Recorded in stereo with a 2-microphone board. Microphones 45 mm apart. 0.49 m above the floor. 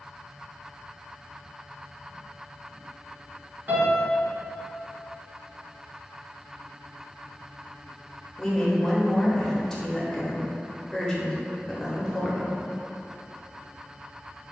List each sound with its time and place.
3.7 s a piano: 40° right (ahead or behind), 1.4 m
8.4 s a woman speaking: 10° left (ahead or behind), 0.8 m